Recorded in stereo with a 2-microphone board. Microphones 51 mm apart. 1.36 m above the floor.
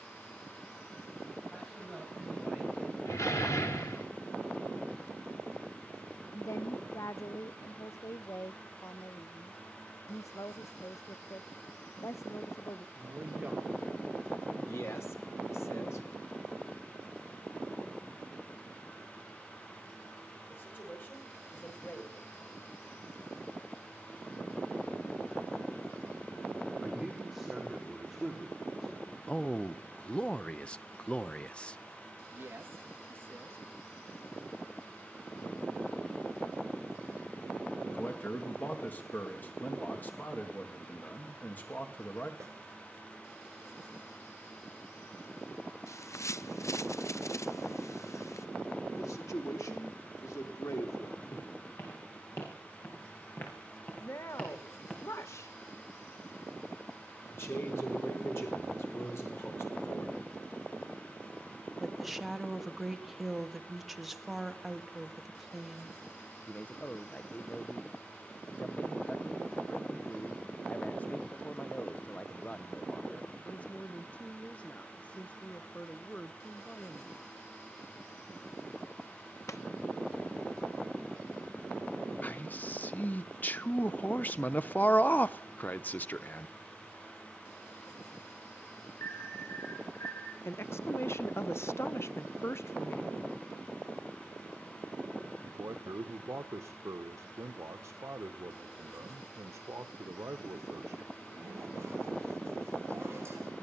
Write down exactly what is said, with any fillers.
Then, gradually, until stayed vague, calmer reading. He slows his pace to quick, less noticeable details. Yes, he says, The situation is unpredictable. I nearly sounded words with it. Oh, glorious, glorious. Yes, he says, The collector who bought this spurious flintlock spotted what had been done and squawked to the rifle. The situation is a grave one. Now! Rush! The chains of the great Vigilante rose and pulsed before him. Like the shadow of a great hill that reaches far out over the plain. He made the pose I paid no heed. Jumping, ducking, breaking through, I ran straight before my nose till I could run no longer. But it's more than two years now since we have heard a word from Viamede. I see two horsemen afar off, cried Sister Anne. An exclamation of astonishment burst from me. The collector who bought this spurious flintlock spotted what had been done and squawked to the rifle associate.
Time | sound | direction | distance
1.5 | a man speaking | 5° left (ahead or behind) | 8 m
3.0 | a door slam | 80° left | 3.5 m
6.3 | a woman speaking | 75° left (ahead or behind) | 0.6 m
12.9 | a woman speaking | 30° right (ahead or behind) | 4 m
14.7 | a man speaking | 60° left (ahead or behind) | 3 m
20.5 | a man speaking | 40° left (ahead or behind) | 7.5 m
26.8 | a man speaking | 5° right (ahead or behind) | 3.5 m
29.3 | a man speaking | 20° left (ahead or behind) | 0.7 m
32.3 | a man speaking | 40° right (ahead or behind) | 2.5 m
37.8 | a man speaking | 35° left (ahead or behind) | 2.5 m
42.4 | a snare drum | 65° right (ahead or behind) | 5 m
45.9 | a bird | 70° left (ahead or behind) | 0.6 m
49.0 | a man speaking | 90° left | 3.5 m
51.3 | footsteps | 60° left (ahead or behind) | 7 m
54.0 | a woman speaking | 70° left (ahead or behind) | 2.5 m
57.3 | a man speaking | 55° left (ahead or behind) | 4.5 m
61.8 | a woman speaking | centre (ahead or behind) | 1.8 m
66.5 | a man speaking | 30° left (ahead or behind) | 0.7 m
73.5 | a woman speaking | 25° left (ahead or behind) | 0.8 m
79.5 | a pop | 65° left (ahead or behind) | 1.1 m
82.2 | a man speaking | 35° left (ahead or behind) | 0.8 m
89.0 | an alarm | 55° left (ahead or behind) | 8 m
90.5 | a woman speaking | 55° left (ahead or behind) | 0.7 m
95.4 | a man speaking | 80° right | 1.1 m
101.2 | a zipper | 50° right (ahead or behind) | 7 m